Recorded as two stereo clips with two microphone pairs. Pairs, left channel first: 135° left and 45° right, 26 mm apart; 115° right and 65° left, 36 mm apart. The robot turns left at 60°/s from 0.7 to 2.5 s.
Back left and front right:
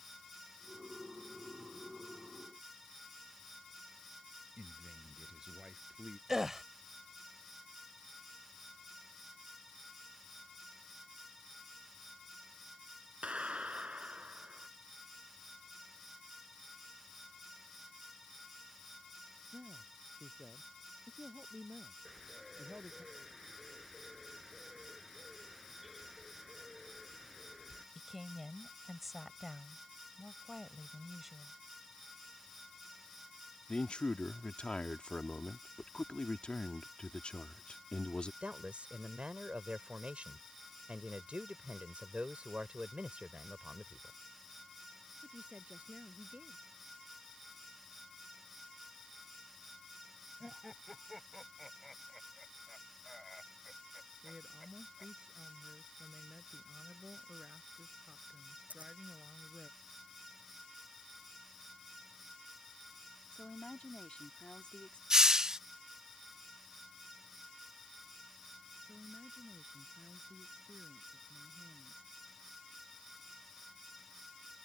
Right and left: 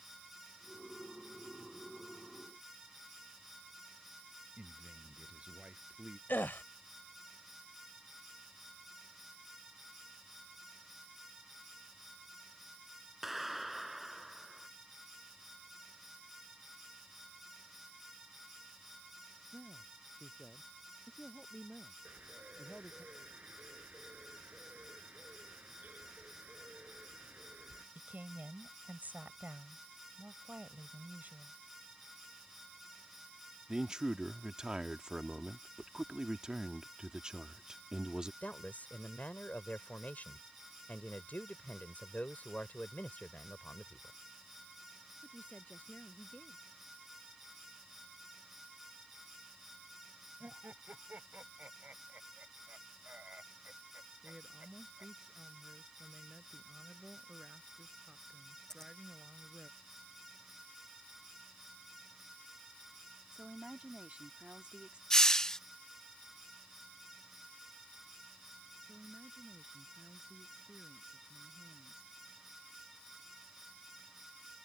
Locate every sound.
4.6 s a man speaking: 10° left
6.3 s a gasp: 125° right
13.2 s a clap: 20° right
19.5 s a man speaking: 50° right
22.1 s a bird: 35° left
27.9 s a woman speaking: 35° left
33.7 s a man speaking: 125° left
38.4 s a man speaking: 75° right
45.2 s a woman speaking: 75° right
50.4 s laughter: 45° left
54.2 s a woman speaking: 5° right
58.7 s scissors: 35° right
63.3 s a woman speaking: 115° left
65.1 s a hiss: 65° right
68.8 s a woman speaking: straight ahead